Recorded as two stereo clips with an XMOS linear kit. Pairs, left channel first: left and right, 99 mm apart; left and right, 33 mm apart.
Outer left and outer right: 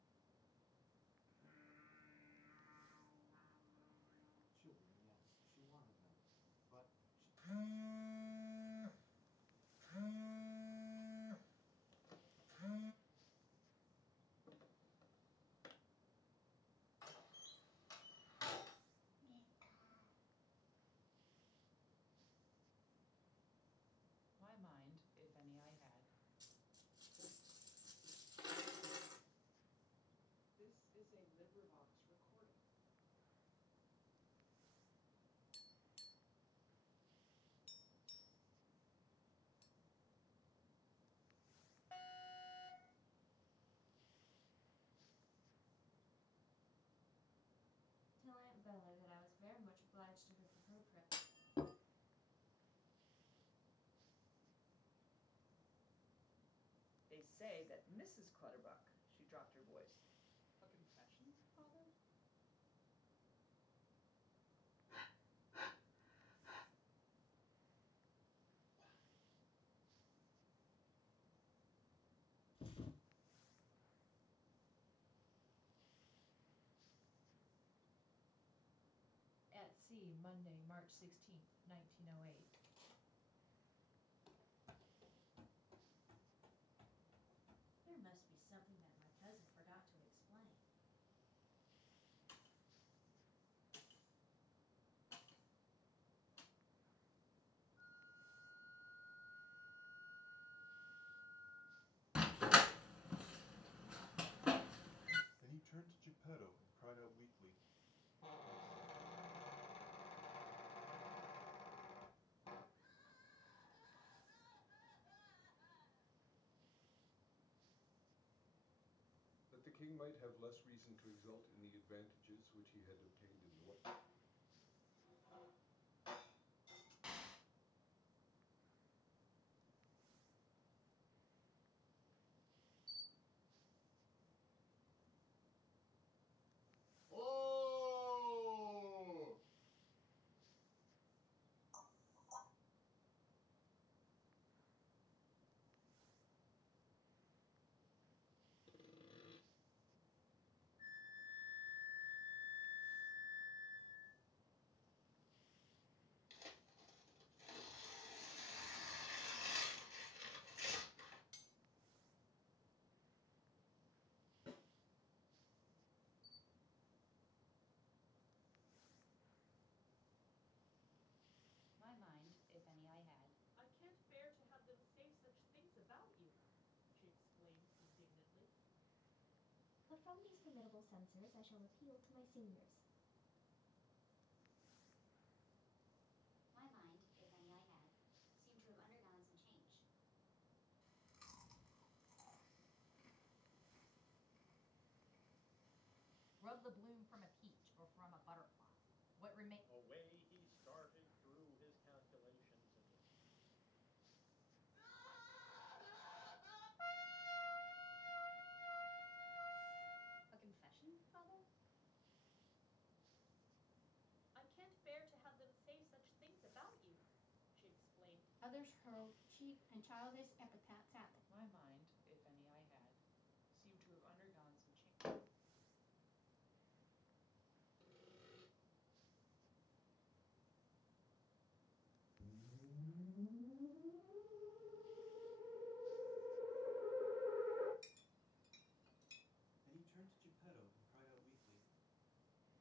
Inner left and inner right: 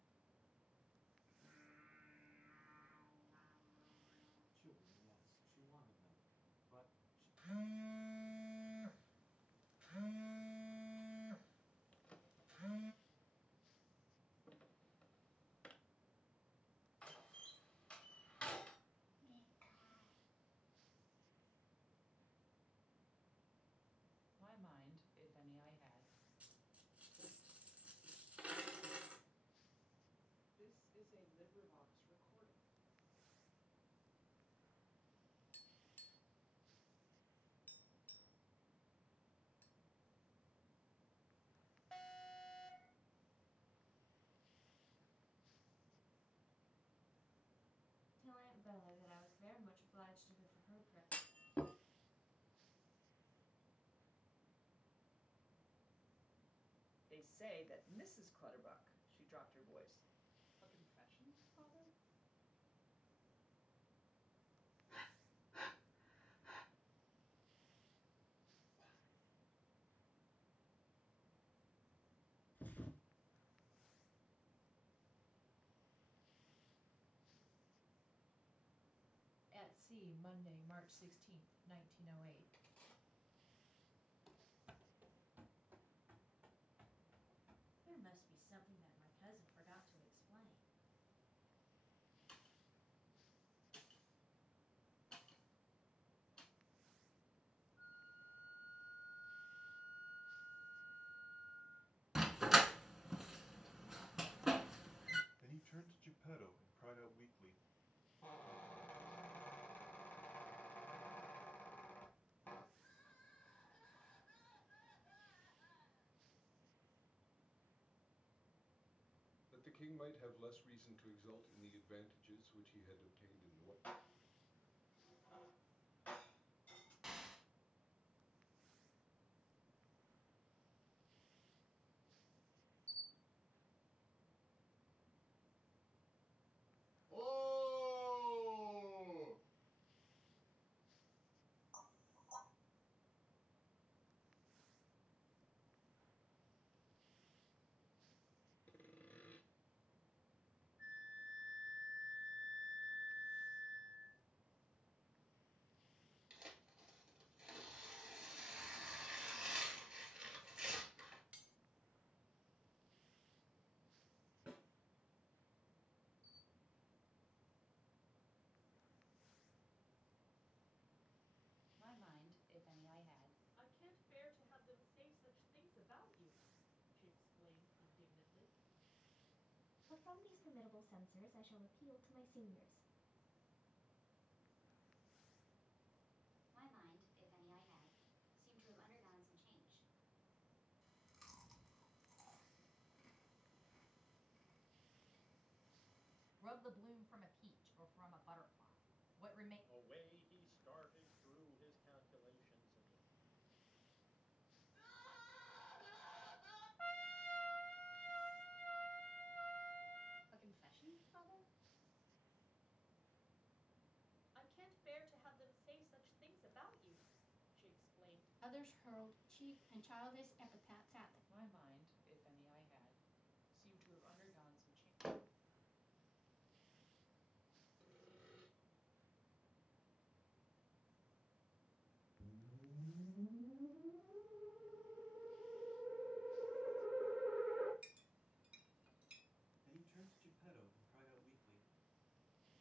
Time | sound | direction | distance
1.3 | singing | 45° right (ahead or behind) | 1.6 m
4.5 | a man speaking | 10° left (ahead or behind) | 2 m
7.4 | a phone buzzing | 30° right (ahead or behind) | 0.8 m
11.9 | a drawer | 35° left (ahead or behind) | 0.6 m
17.0 | a door slam | 35° left (ahead or behind) | 1.0 m
19.2 | a child speaking | 45° left (ahead or behind) | 2 m
24.4 | a woman speaking | 5° right (ahead or behind) | 1.1 m
26.4 | a dropped coin | 45° right (ahead or behind) | 0.9 m
30.6 | a woman speaking | 20° left (ahead or behind) | 2 m
35.5 | tapping | 80° left | 0.6 m
41.9 | an alarm | 20° left (ahead or behind) | 0.9 m
48.2 | a woman speaking | 40° left (ahead or behind) | 3.5 m
51.1 | a clunk | 50° left (ahead or behind) | 0.5 m
57.1 | a woman speaking | 10° left (ahead or behind) | 1.1 m
60.6 | a woman speaking | 5° left (ahead or behind) | 0.9 m
64.9 | breathing | 25° left (ahead or behind) | 3.5 m
68.7 | whispering | 20° left (ahead or behind) | 2.5 m
72.5 | a thud | 70° left (ahead or behind) | 0.7 m
79.5 | a woman speaking | 15° right (ahead or behind) | 1.4 m
82.5 | a crack | 50° left (ahead or behind) | 3.5 m
84.3 | running footsteps | 5° right (ahead or behind) | 0.6 m
87.8 | a woman speaking | 50° right (ahead or behind) | 2 m
92.3 | a pop | 25° left (ahead or behind) | 1.2 m
97.8 | a flute | 30° right (ahead or behind) | 1.0 m
102.2 | a dog barking | 10° right (ahead or behind) | 0.7 m
105.4 | a man speaking | 45° left (ahead or behind) | 1.3 m
108.2 | a squeak | 70° left (ahead or behind) | 1.4 m
112.7 | crying | 40° left (ahead or behind) | 2.5 m
119.5 | a man speaking | 25° left (ahead or behind) | 1.0 m
123.8 | dishes clattering | 50° left (ahead or behind) | 2 m
127.0 | an explosion | 10° right (ahead or behind) | 0.7 m
132.9 | a camera shutter | 50° left (ahead or behind) | 3 m
137.1 | a shout | 25° left (ahead or behind) | 2.5 m
141.7 | knocking | 35° right (ahead or behind) | 1.2 m
148.7 | sawing | 60° left (ahead or behind) | 0.6 m
150.8 | a flute | 35° right (ahead or behind) | 1.9 m
156.3 | tearing paper | 30° right (ahead or behind) | 2 m
161.3 | cutlery clinking | 45° right (ahead or behind) | 1.0 m
164.5 | a snare drum | 50° right (ahead or behind) | 2.5 m
166.2 | a camera shutter | 30° left (ahead or behind) | 3.5 m
171.8 | a woman speaking | 5° right (ahead or behind) | 1.3 m
173.6 | a woman speaking | 30° left (ahead or behind) | 3 m
179.9 | a woman speaking | 55° left (ahead or behind) | 2 m
186.5 | a woman speaking | 50° right (ahead or behind) | 2.5 m
190.8 | chewing | 5° left (ahead or behind) | 1.0 m
196.4 | a woman speaking | 15° right (ahead or behind) | 1.8 m
199.7 | a man speaking | 15° left (ahead or behind) | 0.9 m
204.7 | crying | 25° left (ahead or behind) | 1.6 m
206.8 | a trumpet | 35° left (ahead or behind) | 0.7 m
210.3 | a woman speaking | 5° left (ahead or behind) | 1.7 m
214.3 | a woman speaking | 10° right (ahead or behind) | 1.3 m
218.4 | a woman speaking | 20° left (ahead or behind) | 1.2 m
221.3 | a woman speaking | 10° right (ahead or behind) | 1.2 m
225.0 | a door slam | 10° right (ahead or behind) | 0.6 m
227.8 | sawing | 40° right (ahead or behind) | 2.5 m
232.2 | a whoosh | 45° right (ahead or behind) | 1.8 m
237.8 | a clink | 40° right (ahead or behind) | 1.6 m
239.7 | a man speaking | 35° right (ahead or behind) | 2.5 m